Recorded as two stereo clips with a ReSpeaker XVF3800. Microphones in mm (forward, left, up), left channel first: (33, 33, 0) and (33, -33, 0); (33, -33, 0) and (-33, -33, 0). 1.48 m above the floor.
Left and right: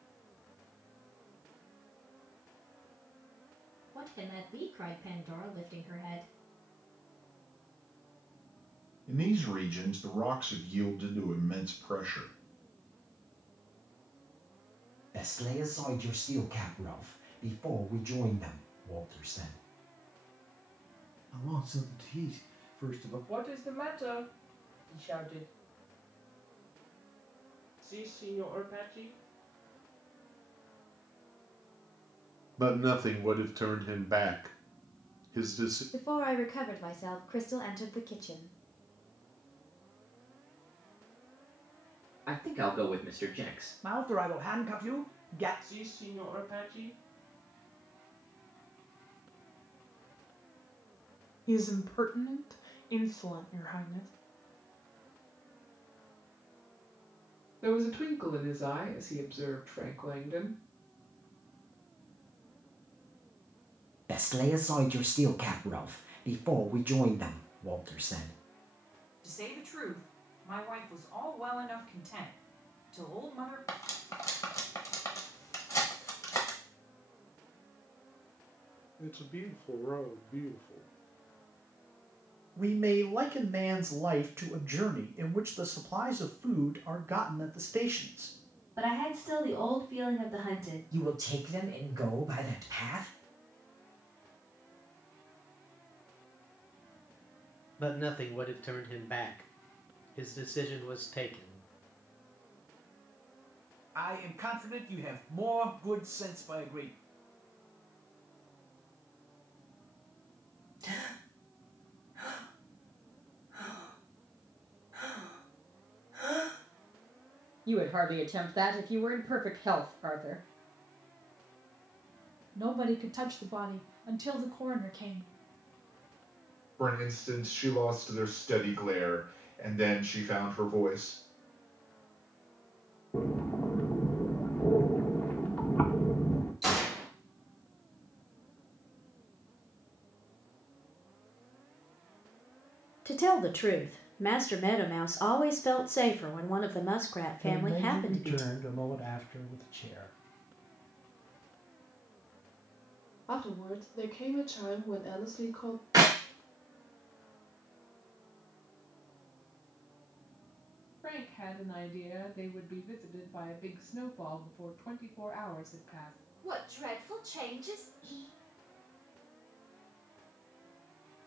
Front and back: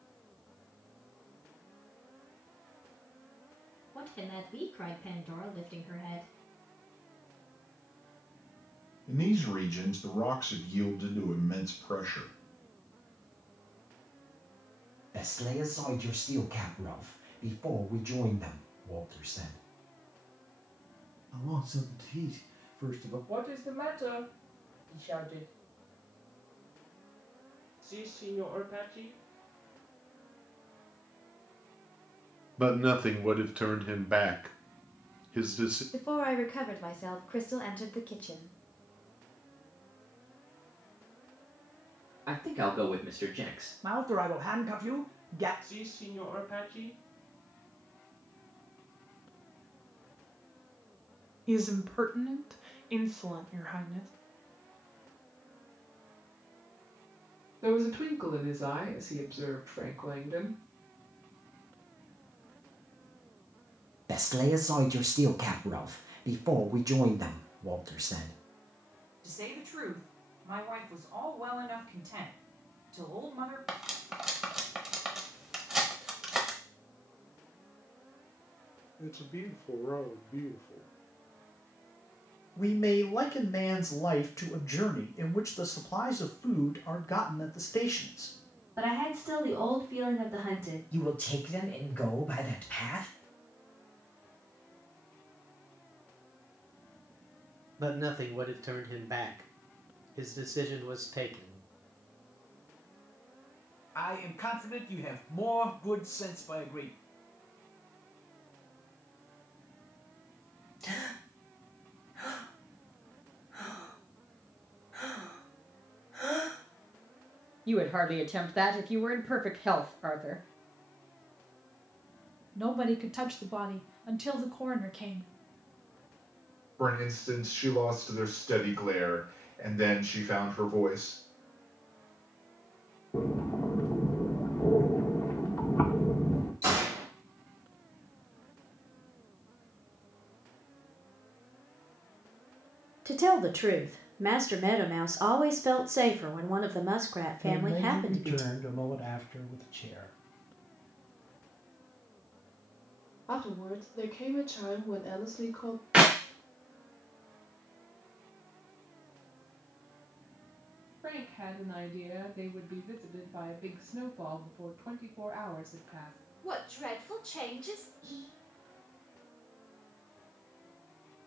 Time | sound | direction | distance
3.9 | a woman speaking | 60° right | 1.6 m
9.1 | a man speaking | 30° right | 0.9 m
15.1 | a man speaking | 135° right | 1.9 m
21.3 | a man speaking | 160° right | 1.0 m
23.3 | a woman speaking | 155° right | 1.9 m
27.8 | a man speaking | 130° right | 1.6 m
32.6 | a man speaking | 105° right | 0.7 m
35.9 | a woman speaking | 65° left | 0.6 m
42.3 | a man speaking | 150° right | 1.4 m
43.8 | a woman speaking | 150° right | 0.5 m
45.6 | a man speaking | 60° right | 1.4 m
51.5 | a woman speaking | 100° left | 0.6 m
57.6 | a woman speaking | 145° right | 1.7 m
64.1 | a man speaking | 150° right | 0.8 m
69.2 | a woman speaking | 170° right | 1.6 m
73.7 | cutlery clinking | 100° left | 0.7 m
79.0 | a man speaking | 30° left | 0.7 m
82.6 | a man speaking | 40° right | 0.9 m
88.8 | a woman speaking | 135° right | 2 m
90.9 | a man speaking | 70° right | 1.5 m
97.8 | a man speaking | 155° left | 0.8 m
104.0 | a man speaking | 45° right | 1.0 m
110.8 | a gasp | 85° right | 1.5 m
117.7 | a woman speaking | 95° right | 0.6 m
122.5 | a woman speaking | 95° right | 0.7 m
126.8 | a man speaking | 150° right | 1.9 m
133.1 | breathing | 30° left | 0.6 m
136.6 | a gunshot | 175° right | 1.5 m
143.1 | a woman speaking | 140° left | 0.6 m
147.4 | a man speaking | 35° left | 0.9 m
153.3 | a woman speaking | 50° left | 0.7 m
155.9 | a clap | 105° right | 0.8 m
161.0 | a woman speaking | 145° left | 1.0 m
166.4 | a woman speaking | 75° right | 1.4 m
168.0 | whispering | 150° left | 1.0 m